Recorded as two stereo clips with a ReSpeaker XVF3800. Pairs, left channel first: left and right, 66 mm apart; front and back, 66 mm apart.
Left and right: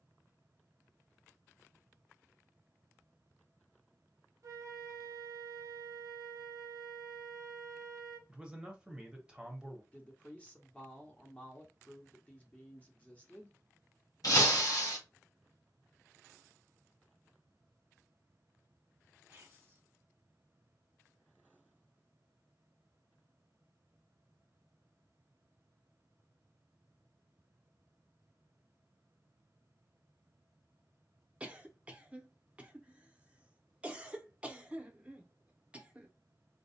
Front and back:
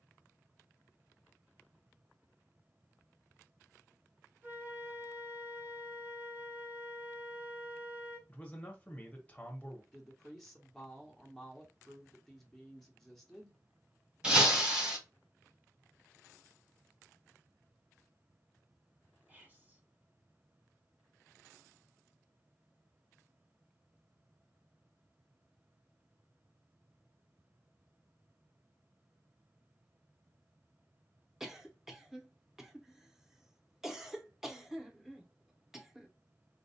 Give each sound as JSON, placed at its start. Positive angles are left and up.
{"t": 4.4, "sound": "a flute", "azimuth_deg": -120, "distance_m": 1.0}
{"t": 8.3, "sound": "a man speaking", "azimuth_deg": -35, "distance_m": 0.8}
{"t": 9.9, "sound": "a woman speaking", "azimuth_deg": 80, "distance_m": 1.0}
{"t": 14.2, "sound": "breaking glass", "azimuth_deg": 105, "distance_m": 1.7}
{"t": 19.3, "sound": "whispering", "azimuth_deg": -125, "distance_m": 1.2}
{"t": 31.4, "sound": "a cough", "azimuth_deg": -105, "distance_m": 0.7}